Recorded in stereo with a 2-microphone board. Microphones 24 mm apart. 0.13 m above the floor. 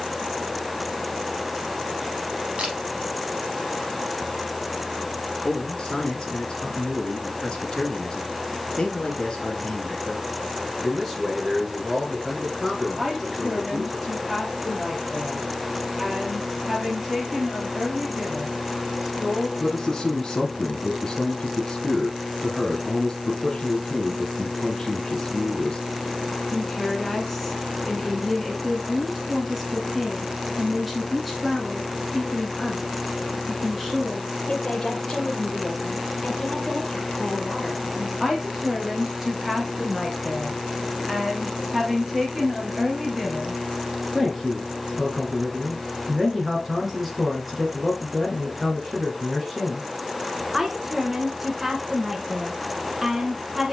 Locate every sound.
2.6 s a camera shutter: 50° right (ahead or behind), 2.5 m
5.4 s a man speaking: 40° left (ahead or behind), 1.9 m
10.8 s a man speaking: 5° right (ahead or behind), 2.5 m
13.0 s a woman speaking: 10° right (ahead or behind), 4 m
19.6 s a man speaking: 15° left (ahead or behind), 1.5 m
26.5 s a woman speaking: 10° left (ahead or behind), 1.4 m
28.6 s a woman speaking: centre (ahead or behind), 1.2 m
34.5 s a woman speaking: 20° left (ahead or behind), 2.5 m
38.2 s a woman speaking: 10° right (ahead or behind), 2.5 m
44.1 s a man speaking: 10° right (ahead or behind), 1.8 m
50.5 s a woman speaking: 10° right (ahead or behind), 1.3 m